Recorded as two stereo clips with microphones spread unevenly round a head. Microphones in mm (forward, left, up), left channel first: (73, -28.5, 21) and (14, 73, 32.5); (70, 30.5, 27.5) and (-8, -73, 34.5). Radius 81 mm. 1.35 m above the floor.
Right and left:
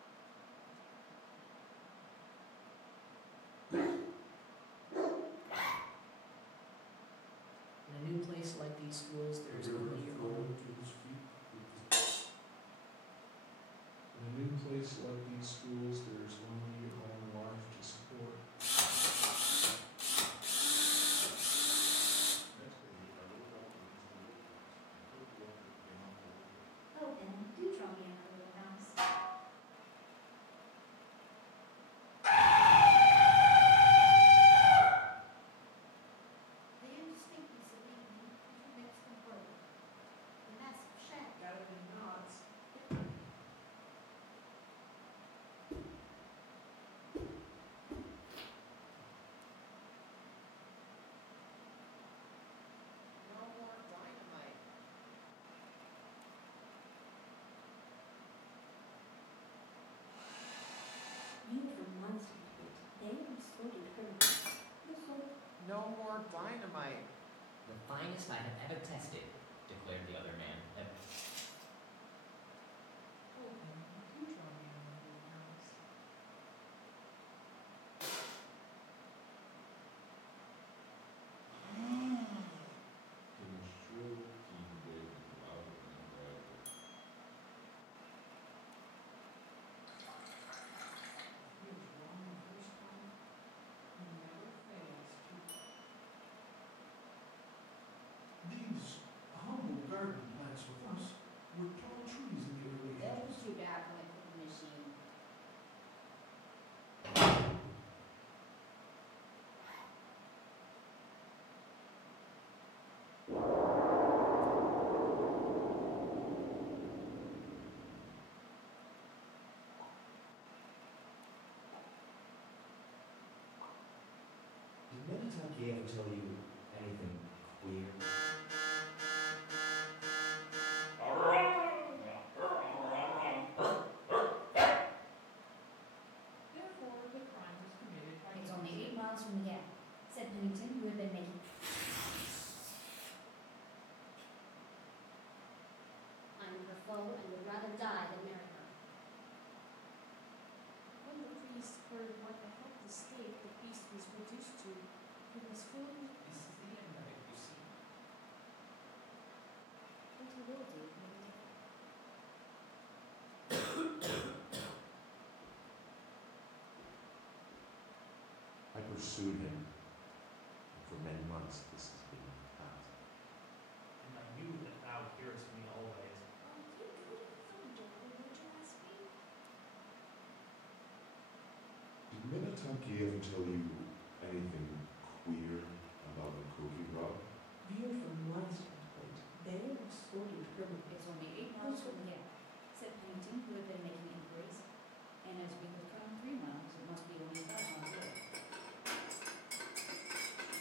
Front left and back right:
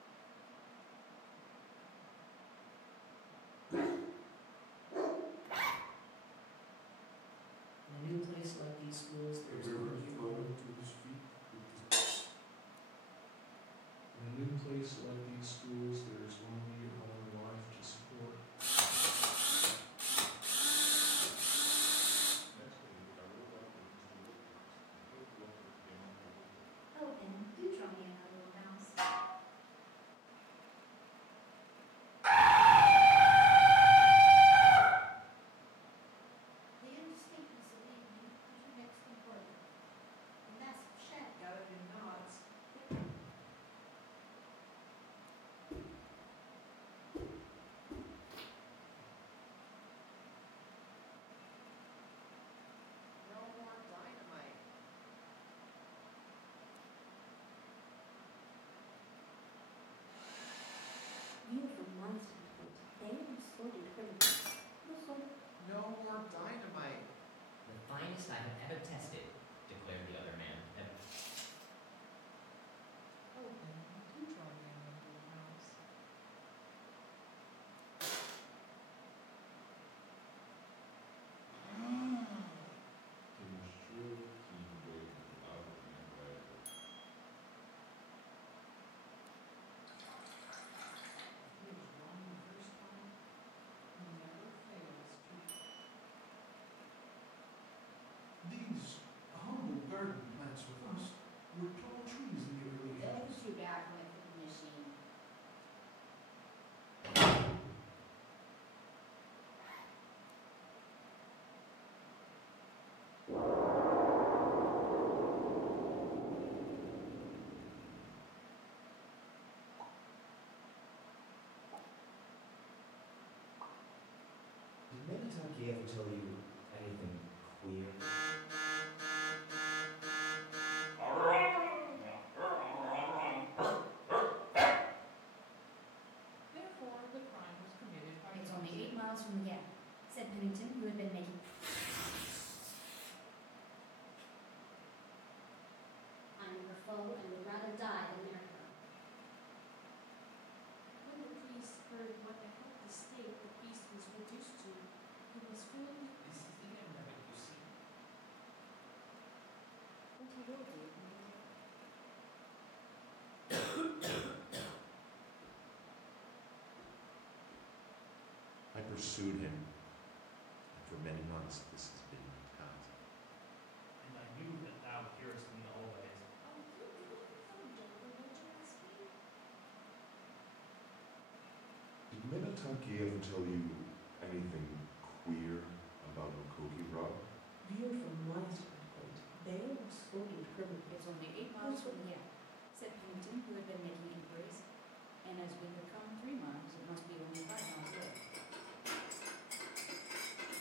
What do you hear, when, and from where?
3.7 s a dog barking: 115° left, 0.8 m; by 5.2 s 110° left, 2 m
5.5 s a zipper: 90° right, 0.7 m
7.9 s a man speaking: 35° left, 1.0 m
9.5 s a man speaking: 60° right, 0.9 m
11.9 s breaking glass: 15° left, 1.1 m
14.1 s a man speaking: 130° left, 2 m
18.6 s a drill: 25° right, 0.9 m
22.4 s a man speaking: 150° left, 1.7 m
26.9 s a woman speaking: 145° left, 2.0 m
29.0 s dishes clattering: 85° left, 1.2 m
32.2 s a scream: 45° right, 0.6 m
36.8 s a man speaking: 40° left, 1.6 m
41.4 s a woman speaking: 125° left, 0.9 m
42.9 s a thud: 40° left, 1.4 m
45.7 s a whoosh: 130° left, 2 m
48.2 s footsteps: 110° left, 1.8 m
53.2 s a woman speaking: 150° left, 0.6 m
60.0 s a hair dryer: 170° left, 1.5 m
61.4 s a woman speaking: 25° right, 0.9 m
64.2 s breaking glass: 5° left, 0.6 m
65.6 s a woman speaking: 45° left, 0.7 m
67.7 s a man speaking: 70° left, 1.2 m
71.0 s crumpling: 115° left, 1.6 m
73.3 s a woman speaking: 70° right, 0.6 m
78.0 s a gunshot: 105° right, 0.6 m
81.5 s a blender: 130° left, 0.6 m
83.3 s a man speaking: 170° left, 1.8 m
86.7 s a bell: 50° right, 1.1 m
89.9 s a running tap: 5° left, 0.8 m
91.4 s a woman speaking: 155° left, 1.7 m
95.5 s a bell: 105° right, 0.7 m
98.4 s a man speaking: 170° left, 1.6 m
103.0 s a woman speaking: 175° right, 1.4 m
107.0 s a door slam: 175° right, 0.9 m
109.5 s a zipper: 135° left, 1.2 m
113.3 s an explosion: 135° left, 1.2 m
119.8 s a pop: 70° right, 0.8 m
124.9 s a man speaking: 165° left, 1.2 m
128.0 s an alarm: 110° left, 2 m
131.0 s a dog barking: 45° right, 1.3 m
136.5 s a woman speaking: 65° right, 0.8 m
138.3 s a woman speaking: straight behind, 1.1 m
141.4 s tearing paper: 145° left, 0.8 m
146.4 s a woman speaking: 155° left, 1.8 m
151.1 s a woman speaking: 55° left, 0.7 m
156.2 s a man speaking: 155° left, 2 m
160.2 s a woman speaking: straight ahead, 0.6 m
163.5 s a cough: 65° left, 1.4 m
165.4 s a whoosh: 125° left, 1.3 m
168.7 s a man speaking: 165° right, 0.5 m
174.0 s a man speaking: 55° left, 1.8 m
176.4 s a woman speaking: 120° left, 0.8 m
182.1 s a man speaking: 45° right, 0.7 m
187.6 s a woman speaking: 165° left, 1.0 m
190.9 s a woman speaking: 175° left, 0.5 m
197.3 s cutlery clinking: 65° left, 0.8 m